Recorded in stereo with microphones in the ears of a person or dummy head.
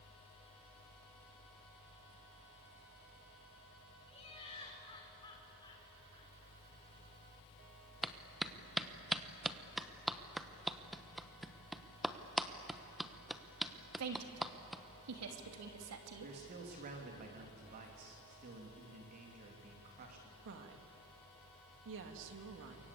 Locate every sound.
4.1 s laughter: 30° left (ahead or behind), 5 m; by 6.3 s 15° left (ahead or behind), 5 m
8.0 s a clap: centre (ahead or behind), 1.1 m
14.0 s a woman speaking: 85° right, 2.5 m
16.2 s a man speaking: 45° right (ahead or behind), 3.5 m
20.4 s a woman speaking: 65° right (ahead or behind), 2.5 m